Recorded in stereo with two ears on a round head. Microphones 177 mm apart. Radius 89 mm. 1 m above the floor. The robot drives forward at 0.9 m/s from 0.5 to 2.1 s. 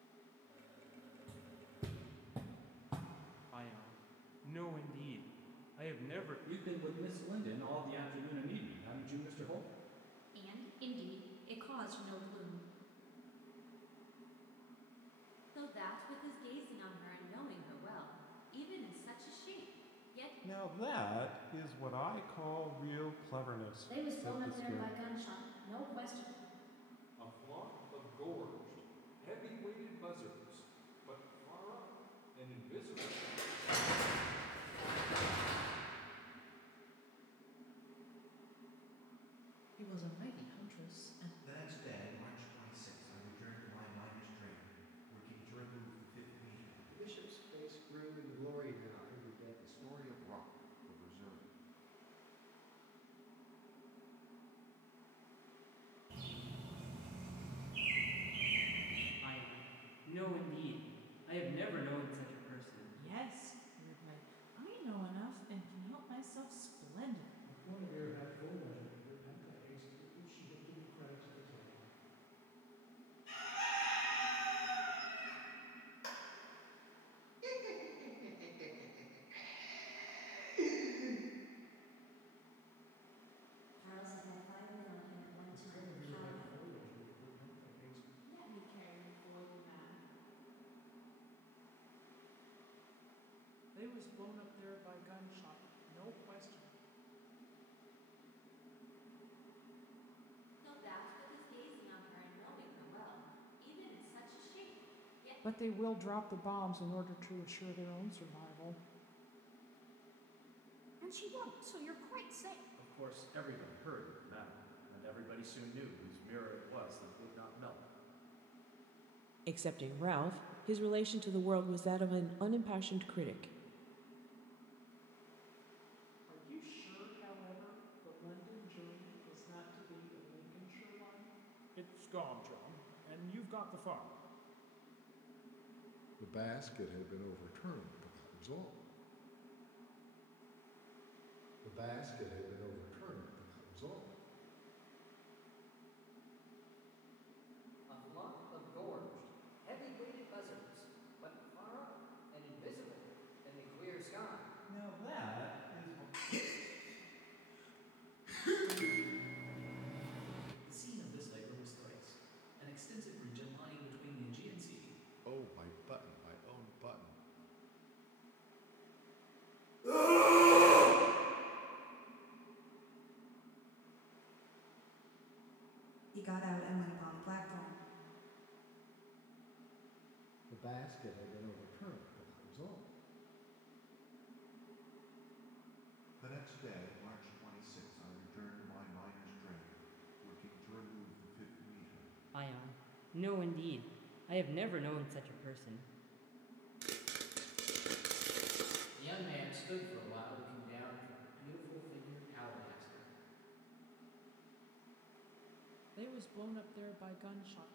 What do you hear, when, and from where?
1.3 s footsteps: 30° right (ahead or behind), 2.5 m; by 3.0 s centre (ahead or behind), 2.5 m
3.5 s a man speaking: 5° left (ahead or behind), 1.0 m
6.5 s a man speaking: 50° right (ahead or behind), 1.2 m
10.3 s a woman speaking: 70° right (ahead or behind), 2.0 m
15.6 s a woman speaking: 55° left (ahead or behind), 1.6 m
20.4 s a man speaking: 20° left (ahead or behind), 0.6 m
23.9 s a woman speaking: 20° right (ahead or behind), 3 m
27.2 s a man speaking: 10° left (ahead or behind), 3 m
33.0 s crumpling: 35° left (ahead or behind), 5 m
39.8 s a woman speaking: 45° left (ahead or behind), 1.4 m
41.4 s a man speaking: 55° left (ahead or behind), 4.5 m
46.9 s a man speaking: 65° right (ahead or behind), 2.5 m
49.6 s a man speaking: 20° right (ahead or behind), 0.9 m
56.1 s a bird: 50° right (ahead or behind), 2 m
59.2 s a man speaking: 70° left (ahead or behind), 1.9 m
63.0 s a woman speaking: 55° right (ahead or behind), 0.7 m
67.5 s a man speaking: 60° left (ahead or behind), 3.5 m
73.3 s a bird: 75° left (ahead or behind), 4 m
76.0 s a clap: 55° left (ahead or behind), 4.5 m
77.4 s laughter: 70° right (ahead or behind), 2.5 m
83.8 s a woman speaking: 70° left (ahead or behind), 5 m
85.5 s a man speaking: 60° left (ahead or behind), 5 m
88.2 s a woman speaking: 50° left (ahead or behind), 4.5 m
93.8 s a woman speaking: 15° right (ahead or behind), 1.4 m
100.6 s a woman speaking: 60° left (ahead or behind), 3 m
105.4 s a woman speaking: 15° left (ahead or behind), 0.5 m
111.0 s a woman speaking: 15° right (ahead or behind), 0.9 m
112.8 s a man speaking: 75° right (ahead or behind), 1.7 m
119.5 s a woman speaking: 30° right (ahead or behind), 0.5 m
126.3 s a woman speaking: 20° left (ahead or behind), 1.7 m
131.8 s a man speaking: 35° right (ahead or behind), 0.8 m
136.2 s a man speaking: 50° left (ahead or behind), 0.6 m
141.6 s a man speaking: 30° right (ahead or behind), 3 m
147.9 s a man speaking: 20° left (ahead or behind), 4 m
154.7 s a man speaking: 20° left (ahead or behind), 4 m
156.1 s a gasp: 70° left (ahead or behind), 1.1 m
158.6 s a microwave: centre (ahead or behind), 0.7 m
160.7 s a man speaking: 45° right (ahead or behind), 3.5 m
165.2 s a man speaking: 40° right (ahead or behind), 0.7 m
169.8 s a scream: 15° left (ahead or behind), 3 m
176.1 s a woman speaking: 70° left (ahead or behind), 2 m
180.5 s a man speaking: 25° left (ahead or behind), 0.7 m
186.2 s a man speaking: 20° left (ahead or behind), 1.3 m
192.3 s a man speaking: 35° right (ahead or behind), 0.5 m
196.8 s a pop: 55° right (ahead or behind), 0.5 m
199.0 s a man speaking: 70° left (ahead or behind), 4.5 m
206.0 s a woman speaking: 25° right (ahead or behind), 0.6 m